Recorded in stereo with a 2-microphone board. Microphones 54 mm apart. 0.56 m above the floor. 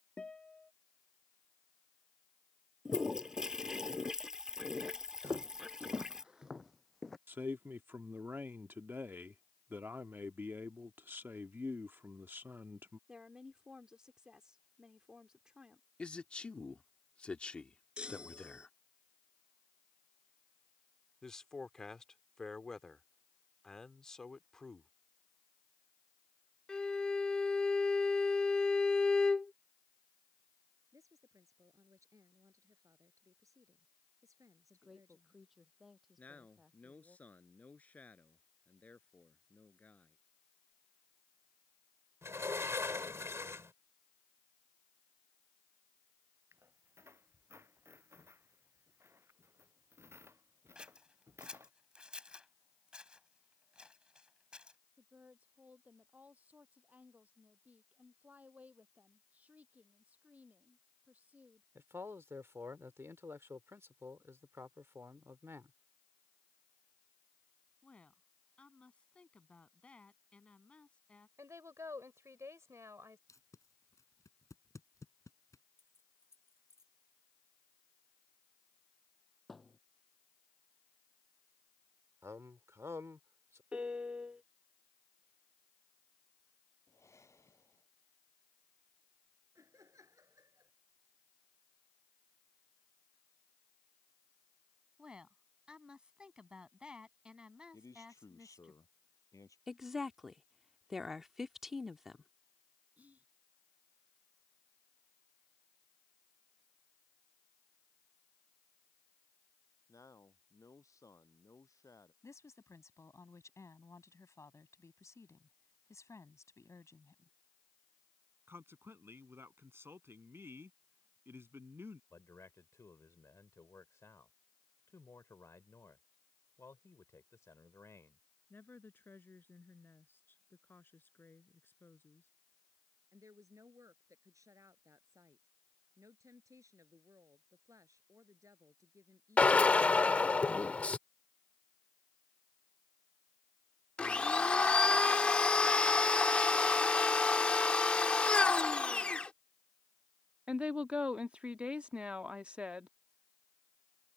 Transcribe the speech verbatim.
Save me from the rain today, that I may be able to save you from the sun tomorrow. There are many forms of success, many forms of triumph. Is it you, said she, that were there? This forecast fair weather, and so it proved. This was the principle on which Anne wanted her father to be proceeding. His friends, the grateful creature, thanked his now no sun, no shadow, and therefore no guide. The birds hold them at all sorts of angles in their beak and fly away with them, shrieking and screaming, pursued. It follows, therefore, that the intellectual principle is the proper form of man. Well, I must think about that, and I must ask... And they will go in three days now, I... Come, come... Well, I must think about that, and I must it is ask true, Mister Sir. Answer. Exactly. There are fifteen of them. Now, no sun, no shadow. This was the principle on which Anne wanted her father to be proceeding, his friends to be urging him. Consequently, without consulting me, it has been noon. Bud directed two of his men to work south, two more to ride north, while he would take the center of the rein. Never the treasures in her nest the cautious grave exposes. And there was no work that could shut out that sight, no temptation of the world, the flesh, or the devil to give him evil. And they will go in three days now, I said.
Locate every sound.
0.2 s a guitar: 20° left (ahead or behind)
2.9 s a toilet flushing: 10° right (ahead or behind)
5.2 s footsteps: 50° right (ahead or behind); by 7.2 s 5° left (ahead or behind)
7.3 s a man speaking: 40° right (ahead or behind)
13.1 s a woman speaking: 15° right (ahead or behind)
16.0 s a man speaking: 20° left (ahead or behind)
18.0 s a chime: 20° right (ahead or behind)
21.2 s a man speaking: 10° left (ahead or behind)
26.7 s a violin: 15° left (ahead or behind)
30.9 s a woman speaking: 85° right
34.7 s a woman speaking: 5° right (ahead or behind)
36.2 s a man speaking: 30° left (ahead or behind)
42.2 s a sliding door: 55° right (ahead or behind)
46.5 s a squeak: 55° right (ahead or behind)
50.8 s scissors: 15° right (ahead or behind)
55.0 s a woman speaking: 25° right (ahead or behind)
61.8 s a man speaking: 50° right (ahead or behind)
67.8 s a woman speaking: 20° left (ahead or behind)
71.4 s a woman speaking: 60° right (ahead or behind)
73.3 s tape being pulled: 75° left (ahead or behind)
75.8 s keys jangling: 50° left (ahead or behind)
79.5 s a thud: centre (ahead or behind)
82.2 s a man speaking: 55° right (ahead or behind)
83.7 s a piano: 20° right (ahead or behind)
86.9 s breathing: 60° left (ahead or behind)
89.5 s laughter: 75° right (ahead or behind)
95.0 s a woman speaking: 15° right (ahead or behind)
97.7 s a man speaking: 85° left
99.7 s a woman speaking: 5° right (ahead or behind)
103.0 s whispering: 30° right (ahead or behind)
109.9 s a man speaking: 75° left (ahead or behind)
112.2 s a woman speaking: 65° left (ahead or behind)
118.5 s a man speaking: 50° right (ahead or behind)
122.1 s a man speaking: 65° left (ahead or behind)
128.5 s a woman speaking: 40° left (ahead or behind)
133.1 s a woman speaking: 75° right (ahead or behind)
139.4 s a drill: 25° left (ahead or behind)
144.0 s a blender: 20° left (ahead or behind)
150.5 s a woman speaking: 20° right (ahead or behind)